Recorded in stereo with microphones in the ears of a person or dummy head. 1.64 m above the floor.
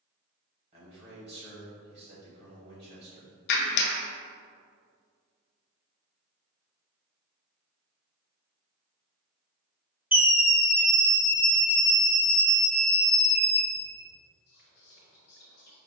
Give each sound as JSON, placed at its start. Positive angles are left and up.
{"t": 0.7, "sound": "a man speaking", "side_deg": -35, "distance_m": 1.6}
{"t": 3.5, "sound": "a clap", "side_deg": 60, "distance_m": 0.5}
{"t": 10.1, "sound": "a scream", "side_deg": -10, "distance_m": 1.2}
{"t": 14.5, "sound": "whispering", "side_deg": 65, "distance_m": 1.3}